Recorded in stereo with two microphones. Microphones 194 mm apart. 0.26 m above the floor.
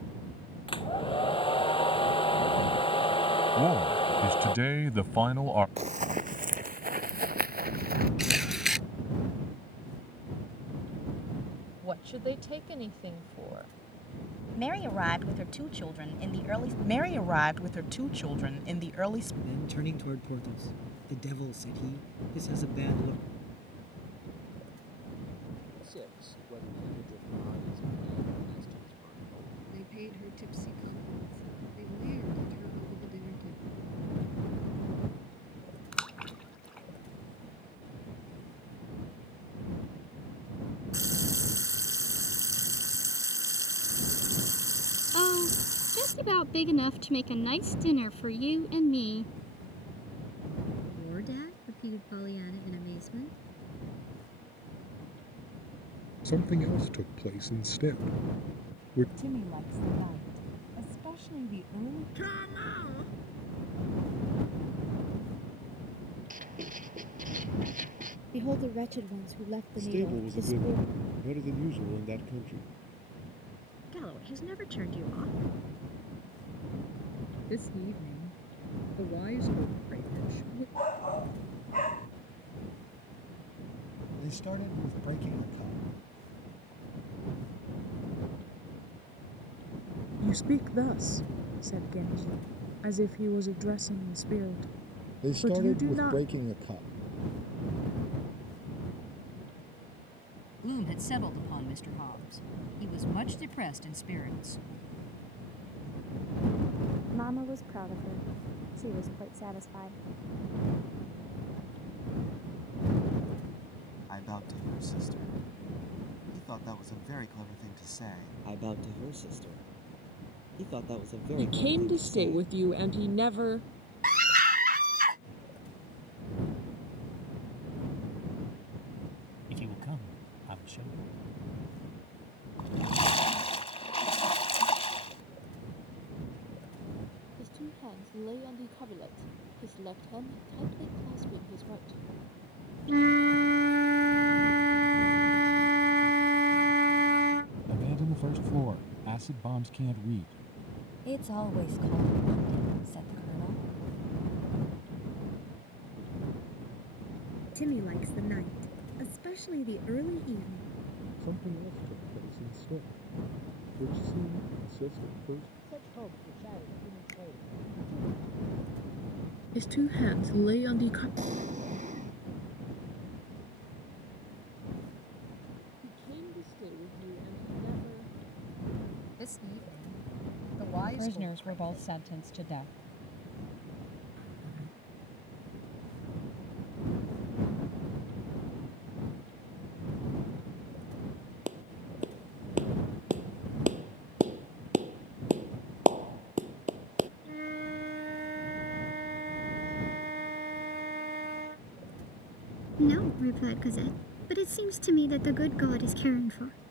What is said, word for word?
War is today the final art. What should they take anything for? Mary arrived with her two children in the early. Mary arrived with her two children in the early. Then turning toward Porthos, "The devil," said he. "This has a bad look." Six. Whether the image of God is They paid her tipsy compliments. They leered at her over the dinner table. Oh, just about big enough to make a nice dinner for you and me. Your dad? Repeated Pollyanna in amazement. Something else took place instead. With Timmy likes the night, especially the early. Come on! Behold the wretched ones who left the stable was a good one, better than usual in that country. Galloway has never turned you off. This evening, the wise old crayfish. They started with breaking the cup. You speak thus, said Genji, as if he was addressing the spirit. They started with not... breaking the cup. Gloom had settled upon Mister Hobbs. He was much depressed in spirits. Mama was proud of her. She was quite satisfied. I bowed to her, sister. He thought that was a very clever thing to say. I bowed to her, sister. He thought that was a very He came to stay to with you, and he never... If you will come, I will show you. His two hands lay on the coverlet, his left hand tightly clasping his right. Abandon the first floor. Acid bombs can't read. It's always cold Monday, said the Colonel. Timmy likes the night, especially the early evening. Something else took place instead, which seemed consistent first. Such hopes were shattered a few minutes later. His two hands lay on the cup. He came to stay with you, and he never. This evening, the wise prisoners were both sentenced to death. No, replied Cosette, but it seems to me that the good God is caring for.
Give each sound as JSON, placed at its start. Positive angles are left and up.
{"t": 0.7, "sound": "a hair dryer", "side_deg": 25}
{"t": 3.6, "sound": "a man speaking", "side_deg": -10}
{"t": 5.8, "sound": "running footsteps", "side_deg": -35}
{"t": 8.2, "sound": "a camera shutter", "side_deg": 0}
{"t": 11.8, "sound": "a woman speaking", "side_deg": -30}
{"t": 14.6, "sound": "a woman speaking", "side_deg": 5}
{"t": 16.8, "sound": "a woman speaking", "side_deg": 0}
{"t": 19.4, "sound": "a man speaking", "side_deg": 60}
{"t": 25.8, "sound": "a man speaking", "side_deg": -25}
{"t": 29.7, "sound": "a woman speaking", "side_deg": -55}
{"t": 35.9, "sound": "a splash", "side_deg": 5}
{"t": 40.9, "sound": "a running tap", "side_deg": -15}
{"t": 45.1, "sound": "a woman speaking", "side_deg": 30}
{"t": 50.9, "sound": "a woman speaking", "side_deg": 60}
{"t": 56.2, "sound": "a man speaking", "side_deg": 55}
{"t": 59.2, "sound": "a woman speaking", "side_deg": -35}
{"t": 62.1, "sound": "a shout", "side_deg": 70}
{"t": 66.3, "sound": "writing", "side_deg": -45}
{"t": 68.3, "sound": "a woman speaking", "side_deg": -35}
{"t": 69.8, "sound": "a man speaking", "side_deg": -40}
{"t": 73.9, "sound": "a woman speaking", "side_deg": 5}
{"t": 77.5, "sound": "a woman speaking", "side_deg": 75}
{"t": 80.8, "sound": "a shout", "side_deg": 45}
{"t": 84.2, "sound": "a man speaking", "side_deg": 40}
{"t": 90.2, "sound": "a woman speaking", "side_deg": -75}
{"t": 95.2, "sound": "a man speaking", "side_deg": -25}
{"t": 100.6, "sound": "a woman speaking", "side_deg": 45}
{"t": 107.1, "sound": "a woman speaking", "side_deg": -15}
{"t": 114.1, "sound": "a man speaking", "side_deg": 20}
{"t": 118.5, "sound": "a man speaking", "side_deg": -30}
{"t": 121.4, "sound": "a woman speaking", "side_deg": -70}
{"t": 124.0, "sound": "a scream", "side_deg": -50}
{"t": 129.5, "sound": "a man speaking", "side_deg": -40}
{"t": 132.6, "sound": "a splash", "side_deg": 30}
{"t": 137.4, "sound": "a woman speaking", "side_deg": -20}
{"t": 142.9, "sound": "a flute", "side_deg": -60}
{"t": 147.7, "sound": "a man speaking", "side_deg": -35}
{"t": 151.1, "sound": "a woman speaking", "side_deg": 25}
{"t": 157.6, "sound": "a woman speaking", "side_deg": 70}
{"t": 161.2, "sound": "a man speaking", "side_deg": -70}
{"t": 165.6, "sound": "a man speaking", "side_deg": 0}
{"t": 167.1, "sound": "a finger snap", "side_deg": 20}
{"t": 169.6, "sound": "a woman speaking", "side_deg": 65}
{"t": 171.2, "sound": "an explosion", "side_deg": -40}
{"t": 175.8, "sound": "a woman speaking", "side_deg": -70}
{"t": 179.2, "sound": "a woman speaking", "side_deg": 15}
{"t": 180.8, "sound": "a woman speaking", "side_deg": 35}
{"t": 184.2, "sound": "a drawer", "side_deg": -75}
{"t": 191.5, "sound": "a clap", "side_deg": -40}
{"t": 197.2, "sound": "a flute", "side_deg": -55}
{"t": 202.8, "sound": "a woman speaking", "side_deg": 70}